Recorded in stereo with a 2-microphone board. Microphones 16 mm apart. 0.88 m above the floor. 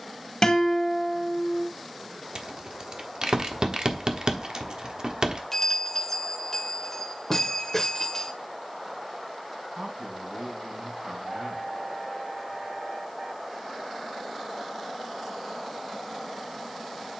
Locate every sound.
0.4 s a guitar: 40° left (ahead or behind), 1.9 m
2.4 s a rattle: 55° right (ahead or behind), 1.0 m
5.5 s a bell: 25° left (ahead or behind), 1.0 m
9.7 s a man speaking: 60° right (ahead or behind), 6 m